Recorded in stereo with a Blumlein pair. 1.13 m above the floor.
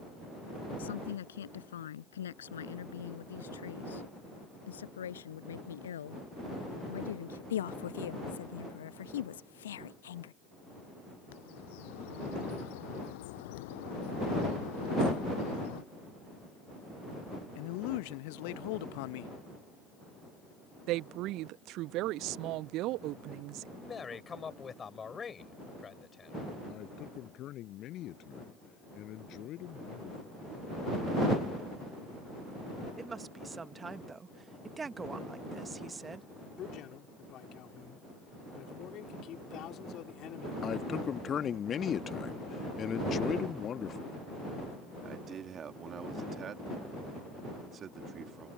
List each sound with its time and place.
0.8 s a woman speaking: 65° left
7.5 s a woman speaking: 60° left
11.3 s a bird: 50° left
17.6 s a man speaking: 50° left
20.9 s a woman speaking: 40° right
23.8 s a man speaking: 20° left
26.7 s a man speaking: 35° left
33.0 s a woman speaking: 15° right
36.6 s a man speaking: 35° left
40.6 s a man speaking: 25° left
45.0 s a man speaking: 25° right